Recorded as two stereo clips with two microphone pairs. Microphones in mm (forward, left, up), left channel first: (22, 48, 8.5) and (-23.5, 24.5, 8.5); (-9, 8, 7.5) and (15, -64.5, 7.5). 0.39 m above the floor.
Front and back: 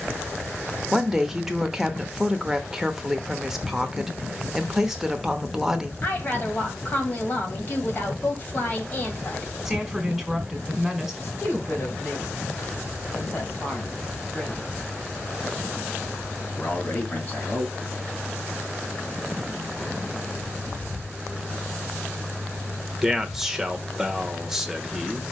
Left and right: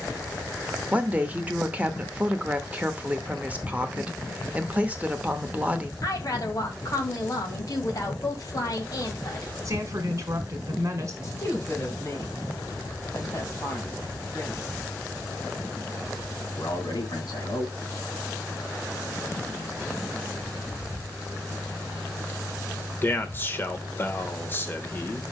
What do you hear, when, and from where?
0.9 s a woman speaking: 80° right, 0.8 m
6.0 s a woman speaking: 75° left, 2 m
9.7 s a woman speaking: 70° right, 1.7 m
11.2 s a woman speaking: 60° left, 3 m
16.6 s a man speaking: 80° left, 2.5 m
23.0 s a man speaking: 130° left, 1.0 m